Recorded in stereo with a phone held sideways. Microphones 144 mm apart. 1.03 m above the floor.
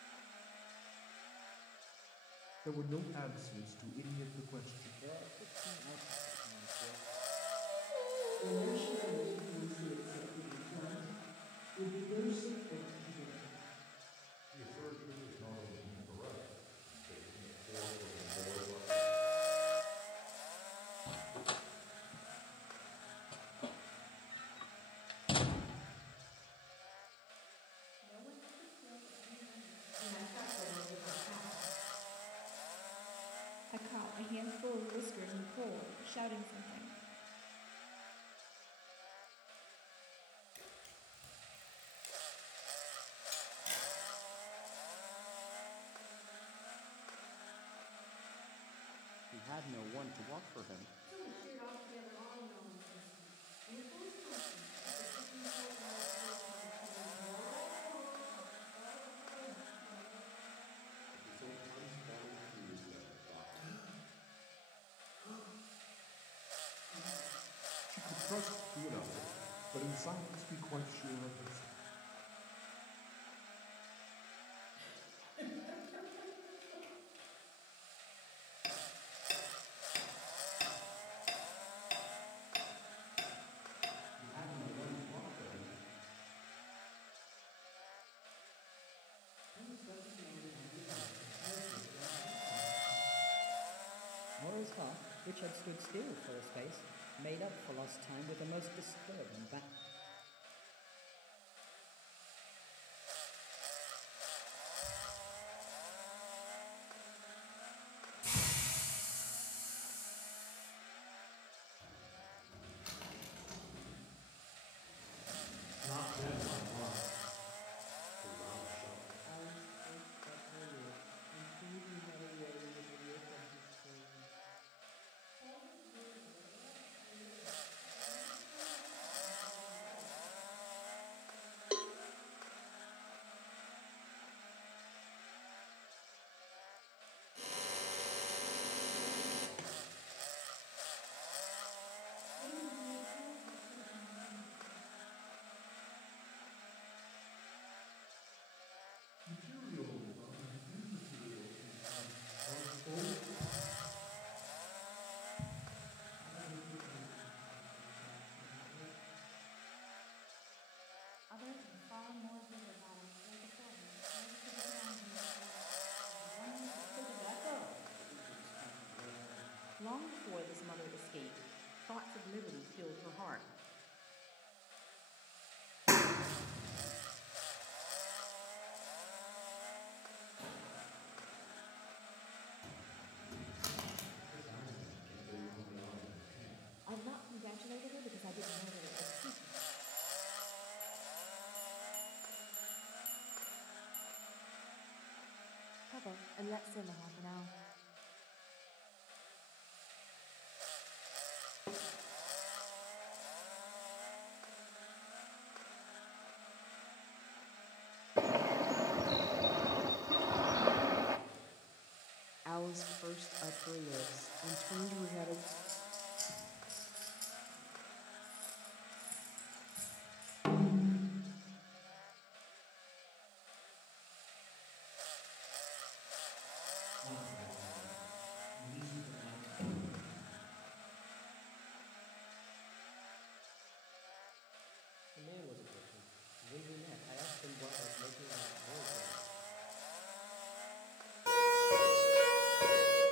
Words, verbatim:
There were no answers to any of the questions. There are fifteen answers. The national legitimacy accepted in time will be very simple today. The assertion is not only incorrect, but it can afford with a more I caught a handful of whiskers and pulled, shouting something. He had no one to walk for him. Someone sheared off together all in all and the full She could trust Theodore, but in silence be quite sure of herself. Laura's heart, which had stood still for a space, made up for lost time with the most disturbing bang. Not dead, my heart. The loud shot. I spoke that earlier, and please me not away with the look of his soul. Material, uh, material, uh, others far more bitter battles lay before him, ready to the ground and long before this mother escaped, thoughts of liberty filled her heart. I've not congratulated her because I didn't know that it was secret. Papa, and let's send a half an hour. Alice pursed up her lips and turned her head. The man was a person. When we met, I asked him what was making that voice.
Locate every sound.
2.6 s a man speaking: 25° left (ahead or behind), 1.1 m
5.0 s a man speaking: 70° right (ahead or behind), 1.0 m
7.1 s singing: 25° right (ahead or behind), 1.8 m
8.4 s a woman speaking: 65° left (ahead or behind), 3 m
14.5 s a man speaking: 5° left (ahead or behind), 4.5 m
18.9 s an alarm: 15° left (ahead or behind), 0.7 m
21.1 s a dog barking: 40° left (ahead or behind), 0.5 m
28.0 s a woman speaking: 10° left (ahead or behind), 3 m
30.0 s a woman speaking: 25° left (ahead or behind), 5 m
33.7 s a woman speaking: 65° right (ahead or behind), 1.5 m
40.5 s a camera shutter: 65° right (ahead or behind), 5 m
43.3 s cutlery clinking: 45° right (ahead or behind), 1.4 m
49.3 s a woman speaking: 30° right (ahead or behind), 0.8 m
51.1 s a woman speaking: 10° left (ahead or behind), 5 m
57.2 s crying: 65° left (ahead or behind), 3 m
61.1 s a man speaking: 75° right (ahead or behind), 3.5 m
63.5 s a gasp: 35° left (ahead or behind), 3 m
67.9 s a man speaking: 20° left (ahead or behind), 1.1 m
74.8 s a giggle: 55° right (ahead or behind), 5 m
78.6 s hammering: 70° left (ahead or behind), 1.9 m
84.2 s a woman speaking: 20° right (ahead or behind), 6.5 m
89.5 s a man speaking: 40° left (ahead or behind), 3.5 m
92.1 s a violin: 65° right (ahead or behind), 1.8 m
94.4 s a man speaking: 60° right (ahead or behind), 0.9 m
99.7 s a chime: 20° left (ahead or behind), 5.5 m
104.8 s a thud: 35° left (ahead or behind), 2.5 m
108.2 s a hiss: 15° left (ahead or behind), 6.5 m
111.8 s a cupboard door: 10° right (ahead or behind), 6.5 m
115.7 s a man speaking: 10° left (ahead or behind), 3 m
119.2 s a woman speaking: 50° left (ahead or behind), 1.0 m
125.4 s a woman speaking: 50° right (ahead or behind), 7 m
131.7 s a cowbell: 10° right (ahead or behind), 0.6 m
137.3 s a drill: 50° right (ahead or behind), 1.5 m
139.6 s chopping: 60° right (ahead or behind), 1.9 m
142.4 s a woman speaking: 75° left (ahead or behind), 4.5 m
149.3 s a man speaking: 20° right (ahead or behind), 4 m
153.4 s a thud: 60° right (ahead or behind), 3 m
156.2 s a man speaking: 15° left (ahead or behind), 7 m
161.3 s a woman speaking: 15° right (ahead or behind), 2 m
166.9 s a man speaking: 45° right (ahead or behind), 2.5 m
169.8 s a woman speaking: 5° right (ahead or behind), 1.1 m
175.9 s a clap: 20° right (ahead or behind), 0.8 m
180.4 s a gunshot: 45° right (ahead or behind), 5 m
182.6 s a cupboard door: 25° right (ahead or behind), 2.5 m
184.2 s a man speaking: 65° left (ahead or behind), 6 m
186.9 s a woman speaking: 45° right (ahead or behind), 1.4 m
189.6 s a bell: 40° left (ahead or behind), 5 m
195.9 s a woman speaking: 20° left (ahead or behind), 0.8 m
201.7 s a snare drum: 10° left (ahead or behind), 0.8 m
208.2 s a bird: 25° right (ahead or behind), 0.6 m
212.4 s a woman speaking: centre (ahead or behind), 0.8 m
215.5 s a dropped coin: 75° right (ahead or behind), 3.5 m
220.4 s a snare drum: centre (ahead or behind), 1.8 m
227.0 s a man speaking: 50° right (ahead or behind), 7 m
229.4 s a door slam: 65° right (ahead or behind), 4.5 m
235.2 s a man speaking: 25° right (ahead or behind), 1.2 m
241.3 s a siren: 20° right (ahead or behind), 6.5 m; by 243.0 s 10° right (ahead or behind), 6.5 m